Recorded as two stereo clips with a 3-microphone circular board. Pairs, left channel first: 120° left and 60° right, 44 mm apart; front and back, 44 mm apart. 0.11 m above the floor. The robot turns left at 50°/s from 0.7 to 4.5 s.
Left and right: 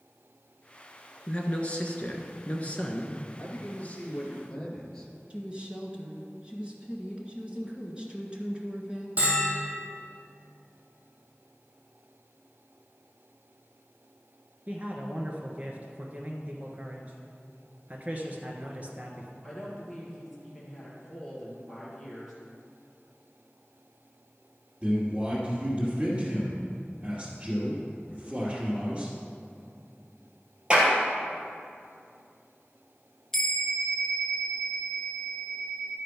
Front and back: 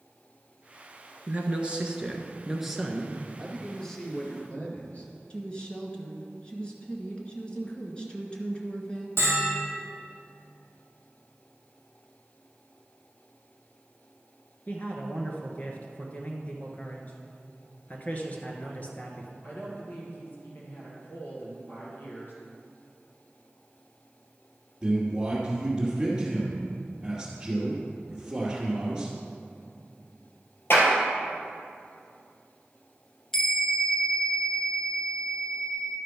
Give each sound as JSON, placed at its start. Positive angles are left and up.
{"t": 1.3, "sound": "a man speaking", "azimuth_deg": 165, "distance_m": 1.3}
{"t": 3.4, "sound": "a man speaking", "azimuth_deg": 100, "distance_m": 1.9}
{"t": 5.3, "sound": "a woman speaking", "azimuth_deg": -35, "distance_m": 1.5}
{"t": 9.2, "sound": "a bell", "azimuth_deg": -15, "distance_m": 2.5}
{"t": 14.7, "sound": "a man speaking", "azimuth_deg": -30, "distance_m": 1.4}
{"t": 19.4, "sound": "a woman speaking", "azimuth_deg": 25, "distance_m": 3.0}
{"t": 24.8, "sound": "a man speaking", "azimuth_deg": -110, "distance_m": 2.5}
{"t": 30.7, "sound": "a clap", "azimuth_deg": 0, "distance_m": 3.0}
{"t": 33.3, "sound": "a bell", "azimuth_deg": 60, "distance_m": 0.9}